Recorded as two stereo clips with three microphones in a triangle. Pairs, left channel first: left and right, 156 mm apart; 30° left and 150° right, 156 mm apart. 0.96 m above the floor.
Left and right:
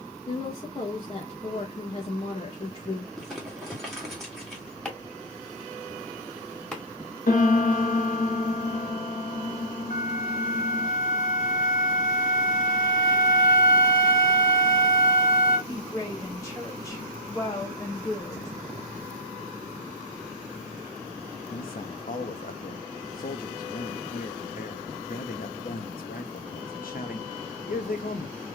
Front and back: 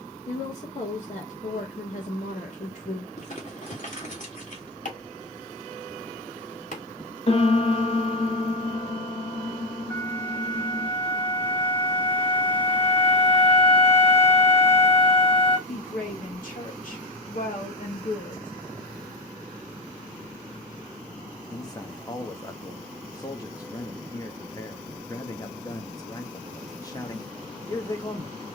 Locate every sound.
0.3 s a woman speaking: 50° left, 1.3 m
3.2 s crumpling: straight ahead, 1.8 m
4.8 s chopping: 5° left, 2 m
7.3 s a piano: 70° left, 1.0 m
9.9 s a flute: 105° left, 2 m
15.7 s a woman speaking: 25° left, 1.9 m
21.5 s a man speaking: 95° left, 1.0 m